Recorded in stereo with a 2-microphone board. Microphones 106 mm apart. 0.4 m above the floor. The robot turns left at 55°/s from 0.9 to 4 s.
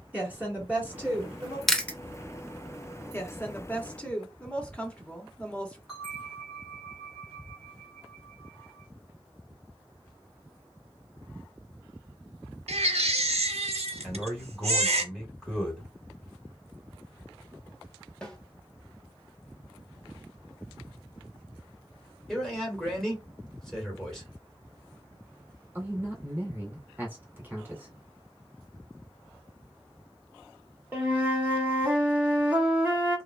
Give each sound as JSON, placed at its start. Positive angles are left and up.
{"t": 0.1, "sound": "a woman speaking", "azimuth_deg": -20, "distance_m": 1.1}
{"t": 1.7, "sound": "chewing", "side_deg": 0, "distance_m": 0.7}
{"t": 3.1, "sound": "a woman speaking", "side_deg": 25, "distance_m": 0.8}
{"t": 5.9, "sound": "a bell", "side_deg": 0, "distance_m": 1.6}
{"t": 12.7, "sound": "a baby crying", "side_deg": -85, "distance_m": 0.6}
{"t": 14.0, "sound": "a man speaking", "side_deg": 5, "distance_m": 1.9}
{"t": 18.2, "sound": "a snare drum", "side_deg": 10, "distance_m": 1.2}
{"t": 22.3, "sound": "a man speaking", "side_deg": 5, "distance_m": 1.3}
{"t": 25.8, "sound": "a man speaking", "side_deg": -20, "distance_m": 1.5}
{"t": 30.9, "sound": "a flute", "side_deg": -15, "distance_m": 0.9}